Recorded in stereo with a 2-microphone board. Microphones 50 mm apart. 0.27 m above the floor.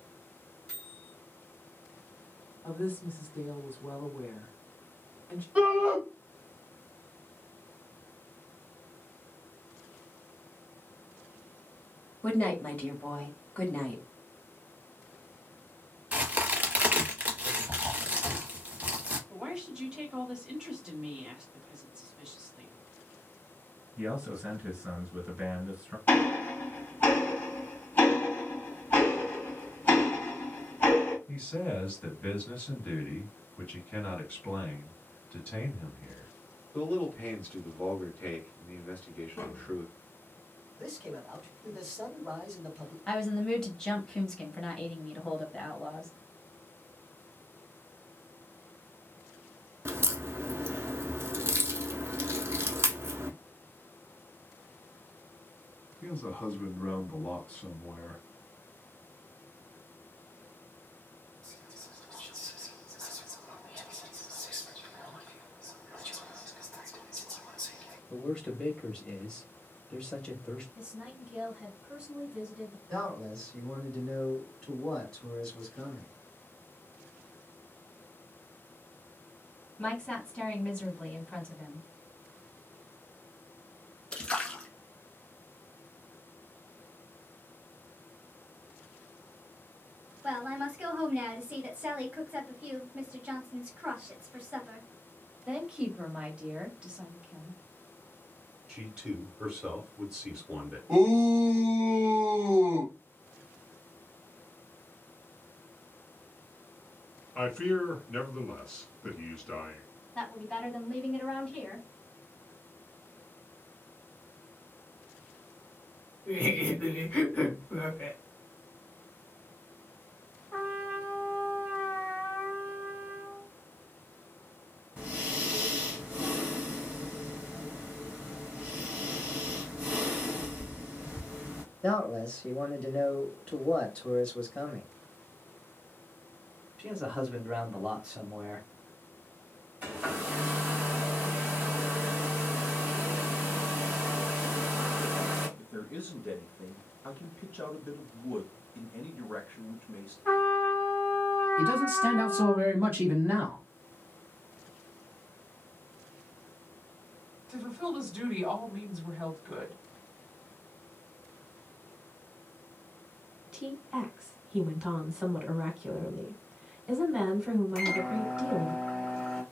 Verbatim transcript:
Of this Missus Dale was well aware, and she Good night, my dear boy. Good night. Why should you take all this interest in me? Asked the peasant suspiciously. He also sent his sons with a band of strong. He says that business and duty, which he cannot explain, detain him here. Though little pains do the vulgar take in the investigation of truth. This came about through the sudden rise in the public. I was in the mood to jump Coonskin for not aiding me to hold up the outlaws. He has a husband round the lot somewhere. The worst of Baker's is, there's such a thirst. Miss Nightingale had personally visited. Doubtless, you wanted to know to what tourist was coming. Mike sat staring miserably in front of him. Well, I must go home now to see that Sally cooks up a few of Mister Johnson's crotchets for supper. Then keep her, my dear, decided Kim. She, too, herself, would cease one day. Ooh! I fear, nevertheless, that he is dying. That will be better than leaving it around here. Doubtless, he wanted to know to what tourist was coming. She has a husband round the lot somewhere. If there isn't anything, I can pitch out a bit of wood in any direction which may... He doesn't stand out so very much even now. To fulfill this duty, all means were held good. T X, he went on somewhat oracularly, is a man for whom I have a great deal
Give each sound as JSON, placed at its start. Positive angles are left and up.
{"t": 0.7, "sound": "a microwave", "side_deg": 10, "distance_m": 1.1}
{"t": 2.6, "sound": "a woman speaking", "side_deg": 35, "distance_m": 1.3}
{"t": 5.5, "sound": "a shout", "side_deg": -25, "distance_m": 1.4}
{"t": 12.2, "sound": "a woman speaking", "side_deg": 30, "distance_m": 1.3}
{"t": 16.1, "sound": "a crack", "side_deg": -35, "distance_m": 0.7}
{"t": 19.3, "sound": "a woman speaking", "side_deg": -15, "distance_m": 1.2}
{"t": 24.0, "sound": "a man speaking", "side_deg": -20, "distance_m": 1.6}
{"t": 26.1, "sound": "ticking", "side_deg": 35, "distance_m": 1.8}
{"t": 31.3, "sound": "a man speaking", "side_deg": 25, "distance_m": 2.0}
{"t": 36.7, "sound": "a man speaking", "side_deg": 30, "distance_m": 1.4}
{"t": 39.4, "sound": "tapping", "side_deg": 55, "distance_m": 0.7}
{"t": 40.8, "sound": "a man speaking", "side_deg": -10, "distance_m": 1.6}
{"t": 43.1, "sound": "a woman speaking", "side_deg": 10, "distance_m": 1.0}
{"t": 49.9, "sound": "a crack", "side_deg": -55, "distance_m": 0.5}
{"t": 56.0, "sound": "a man speaking", "side_deg": 30, "distance_m": 1.8}
{"t": 61.4, "sound": "whispering", "side_deg": 10, "distance_m": 1.9}
{"t": 68.1, "sound": "a man speaking", "side_deg": 15, "distance_m": 0.9}
{"t": 70.8, "sound": "a woman speaking", "side_deg": -25, "distance_m": 1.4}
{"t": 72.9, "sound": "a man speaking", "side_deg": 10, "distance_m": 1.6}
{"t": 79.8, "sound": "a woman speaking", "side_deg": 20, "distance_m": 2.0}
{"t": 84.1, "sound": "a splash", "side_deg": 20, "distance_m": 0.7}
{"t": 90.2, "sound": "a woman speaking", "side_deg": -30, "distance_m": 1.2}
{"t": 95.5, "sound": "a woman speaking", "side_deg": -20, "distance_m": 0.9}
{"t": 98.7, "sound": "a man speaking", "side_deg": -20, "distance_m": 1.0}
{"t": 100.9, "sound": "a shout", "side_deg": -10, "distance_m": 1.6}
{"t": 107.3, "sound": "a man speaking", "side_deg": 15, "distance_m": 1.3}
{"t": 110.2, "sound": "a woman speaking", "side_deg": 15, "distance_m": 1.5}
{"t": 116.3, "sound": "laughter", "side_deg": 25, "distance_m": 1.5}
{"t": 120.5, "sound": "a trumpet", "side_deg": 25, "distance_m": 1.5}
{"t": 125.0, "sound": "breathing", "side_deg": -30, "distance_m": 1.4}
{"t": 131.8, "sound": "a man speaking", "side_deg": 20, "distance_m": 1.0}
{"t": 136.8, "sound": "a man speaking", "side_deg": -25, "distance_m": 0.9}
{"t": 139.8, "sound": "a hair dryer", "side_deg": -30, "distance_m": 1.6}
{"t": 145.6, "sound": "a man speaking", "side_deg": 35, "distance_m": 1.8}
{"t": 150.2, "sound": "a trumpet", "side_deg": 30, "distance_m": 1.7}
{"t": 151.6, "sound": "a man speaking", "side_deg": -45, "distance_m": 1.3}
{"t": 157.5, "sound": "a woman speaking", "side_deg": -15, "distance_m": 1.7}
{"t": 163.5, "sound": "a woman speaking", "side_deg": -15, "distance_m": 1.1}
{"t": 167.8, "sound": "a microwave", "side_deg": 10, "distance_m": 0.7}